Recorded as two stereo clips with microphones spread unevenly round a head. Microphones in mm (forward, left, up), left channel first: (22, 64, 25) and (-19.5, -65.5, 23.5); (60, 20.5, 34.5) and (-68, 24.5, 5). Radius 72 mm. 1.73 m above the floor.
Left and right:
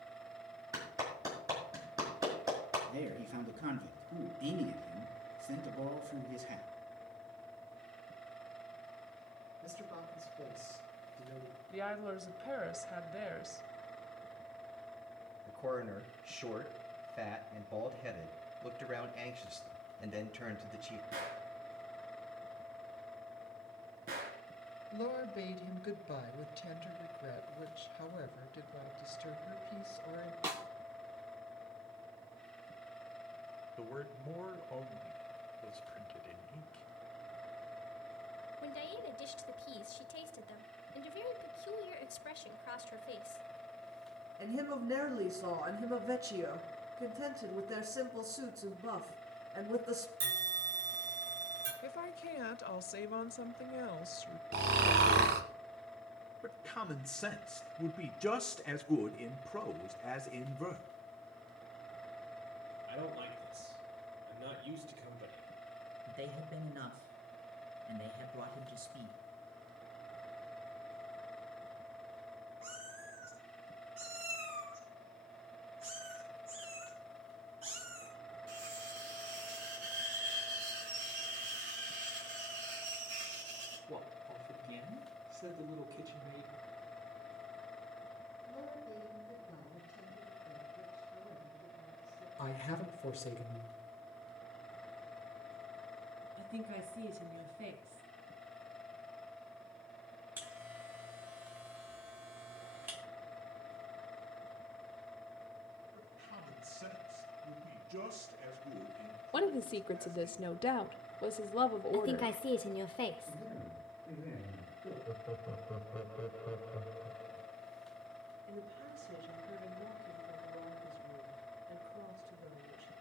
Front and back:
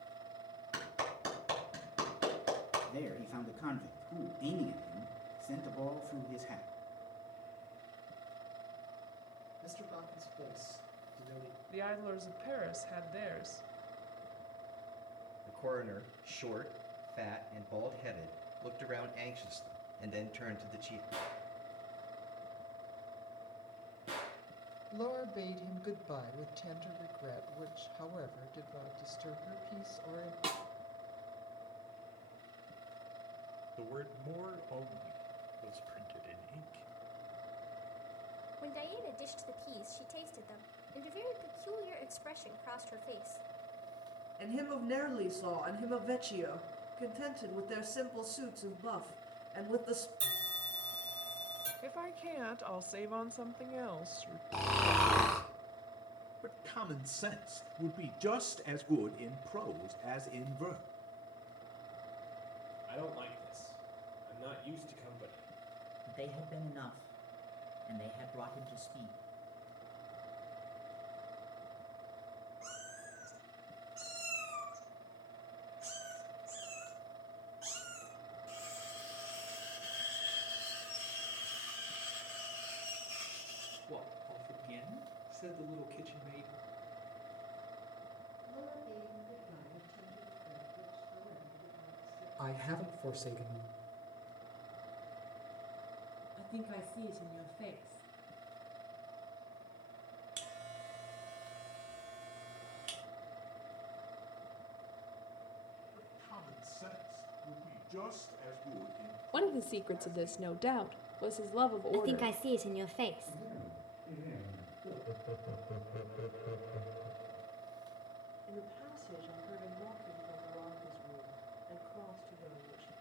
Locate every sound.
0.7 s a clap: 175° right, 5.5 m
2.9 s a man speaking: 80° right, 3 m
9.6 s a man speaking: straight behind, 4 m
11.7 s a woman speaking: 165° left, 1.0 m
15.5 s a man speaking: 165° left, 1.5 m
21.1 s a gunshot: 135° right, 3.5 m
24.9 s a woman speaking: 55° left, 1.1 m
30.4 s a snare drum: 155° right, 1.2 m
33.8 s a man speaking: 155° left, 1.1 m
38.6 s a woman speaking: 65° left, 1.0 m
44.4 s a woman speaking: 175° right, 2 m
50.2 s a bell: 125° right, 3 m
51.8 s a woman speaking: 95° left, 0.6 m
54.5 s snoring: 95° right, 1.8 m
56.4 s a man speaking: 145° left, 0.7 m
62.9 s a man speaking: 110° right, 4.5 m
66.1 s a man speaking: 85° right, 2.5 m
72.6 s a cat meowing: 155° right, 7.5 m
78.5 s cutlery clinking: 105° right, 6 m
83.9 s a man speaking: 170° right, 3.5 m
88.5 s a woman speaking: 140° left, 5 m
92.4 s a man speaking: 120° left, 3 m
96.4 s a woman speaking: 65° right, 3.5 m
100.4 s a buzzer: 175° right, 0.9 m
105.9 s a man speaking: 115° right, 6.5 m
109.3 s a woman speaking: 25° left, 0.6 m
111.9 s a woman speaking: 130° left, 0.6 m
113.3 s a man speaking: 150° left, 8.5 m
115.0 s laughter: 10° right, 1.1 m
118.5 s a woman speaking: 95° right, 4.5 m